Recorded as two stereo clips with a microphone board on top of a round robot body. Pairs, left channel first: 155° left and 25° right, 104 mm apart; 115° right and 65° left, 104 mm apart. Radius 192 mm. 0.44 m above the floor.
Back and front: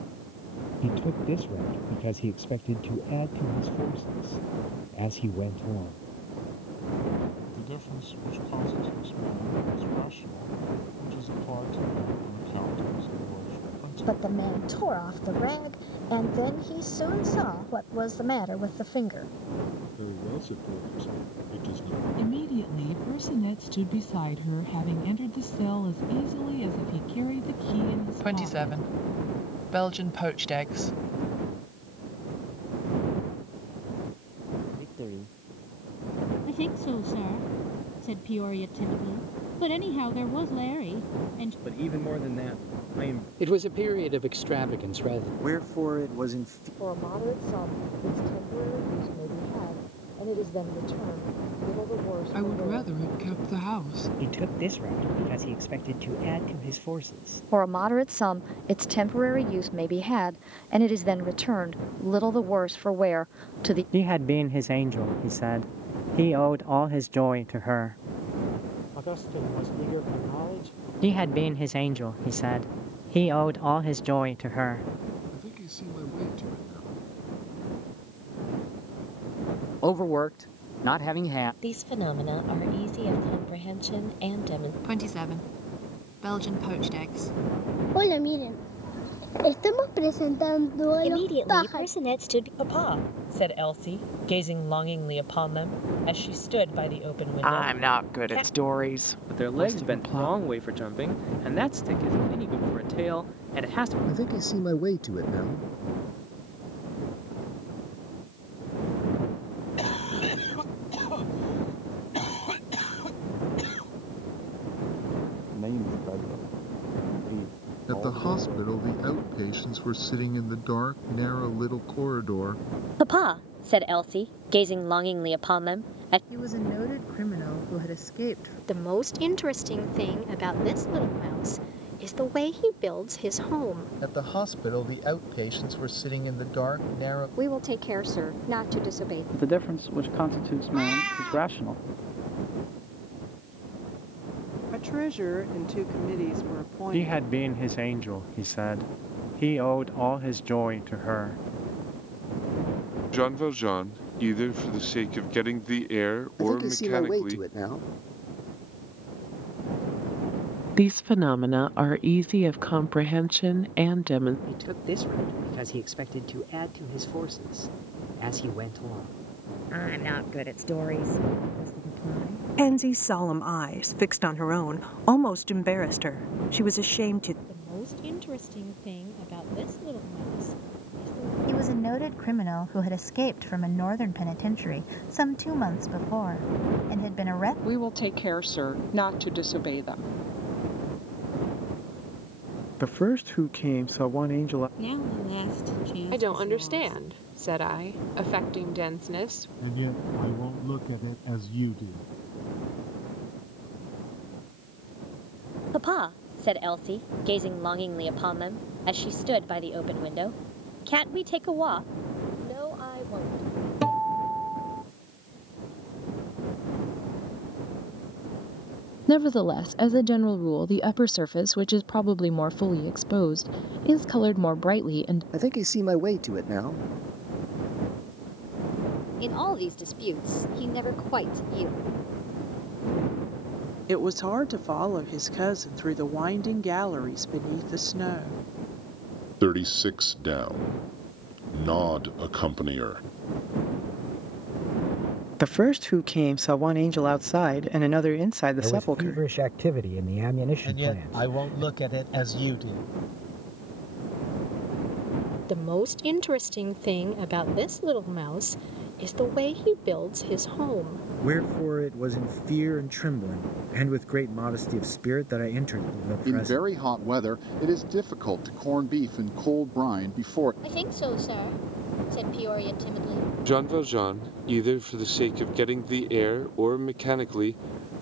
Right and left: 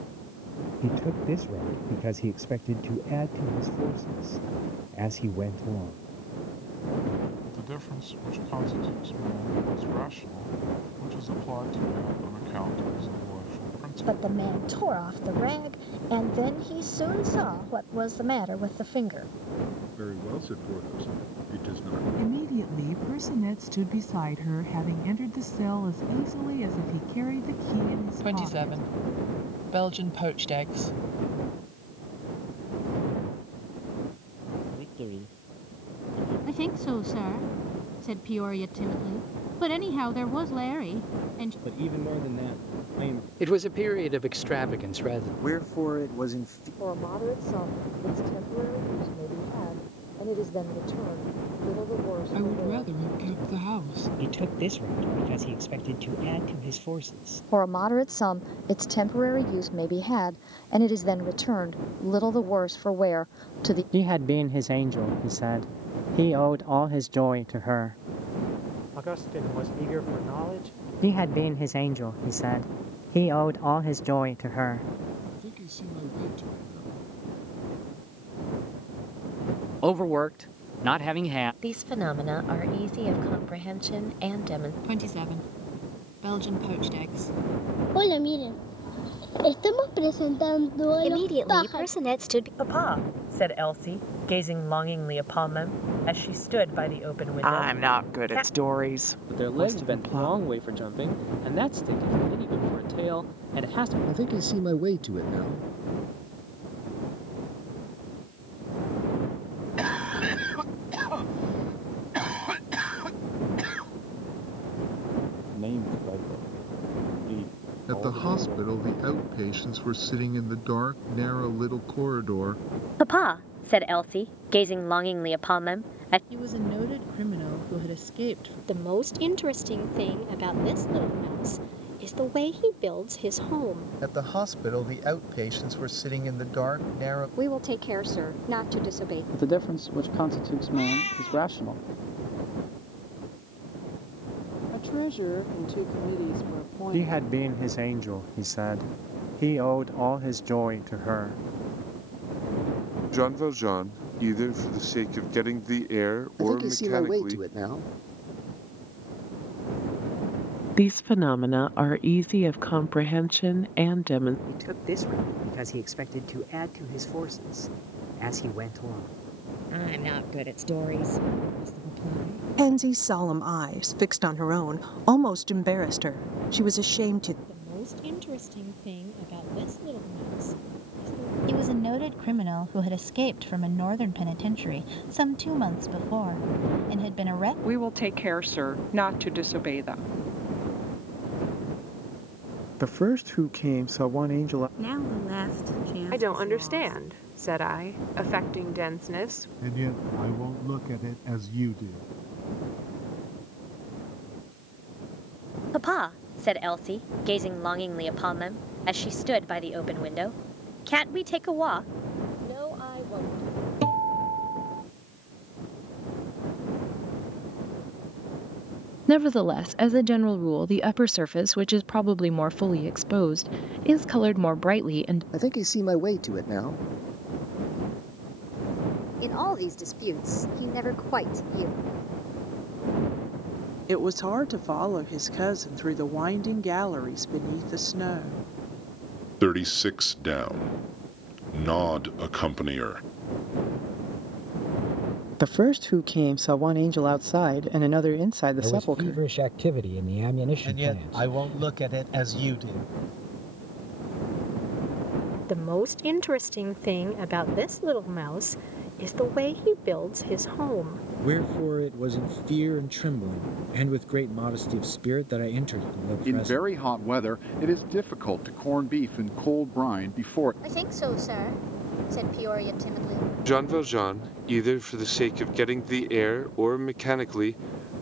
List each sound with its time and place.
0.8 s a man speaking: 130° left
7.5 s a man speaking: 155° left
14.1 s a woman speaking: 110° left
20.0 s a man speaking: 145° left
22.2 s a woman speaking: 130° left
28.2 s a woman speaking: 65° left
34.7 s a man speaking: 35° left
36.5 s a woman speaking: 160° left
41.6 s a man speaking: 75° left
43.4 s a man speaking: 20° right
45.4 s a man speaking: 70° right
46.8 s a woman speaking: 160° right
52.3 s a woman speaking: 70° left
54.2 s a man speaking: 50° left
57.5 s a woman speaking: 95° right
63.9 s a man speaking: 35° left
69.0 s a man speaking: 145° left
71.0 s a man speaking: 125° right
75.3 s a man speaking: 60° left
79.8 s a man speaking: 145° left
81.6 s a woman speaking: 145° left
84.8 s a woman speaking: 70° left
88.0 s a child speaking: 150° right
91.0 s a woman speaking: 165° left
92.6 s a woman speaking: straight behind
97.4 s a woman speaking: 100° left
99.3 s a man speaking: 60° left
104.1 s a man speaking: 105° left
109.8 s a cough: 145° left
115.5 s a man speaking: 40° left
117.9 s a man speaking: 110° left
123.0 s a woman speaking: 40° right
126.3 s a woman speaking: 95° left
128.7 s a woman speaking: 65° left
134.0 s a man speaking: 115° left
137.4 s a woman speaking: 25° left
139.3 s a man speaking: 135° right
140.7 s a cat meowing: 105° right
144.7 s a woman speaking: 100° right
146.9 s a man speaking: 90° left
153.1 s a man speaking: 85° left
156.4 s a man speaking: 110° left
160.8 s a woman speaking: 75° right
164.5 s a man speaking: 15° left
169.7 s a woman speaking: 85° left
172.6 s a woman speaking: 95° left
177.5 s a woman speaking: 80° left
181.5 s a woman speaking: 95° left
187.7 s a woman speaking: 135° left
192.8 s a man speaking: 105° left
194.8 s a woman speaking: 135° left
196.1 s a woman speaking: straight ahead
199.6 s a man speaking: 120° left
205.7 s a woman speaking: 25° right
212.4 s a woman speaking: 25° left
213.8 s a guitar: 65° left
219.1 s a woman speaking: 145° left
225.3 s a man speaking: 70° right
229.2 s a woman speaking: 170° right
233.9 s a woman speaking: 25° left
239.4 s a man speaking: 25° right
245.4 s a man speaking: 60° left
248.6 s a man speaking: 45° left
250.6 s a man speaking: 110° left
255.5 s a woman speaking: straight ahead
261.2 s a man speaking: 45° left
266.2 s a man speaking: 45° right
270.6 s a woman speaking: 125° left
273.5 s a man speaking: 25° right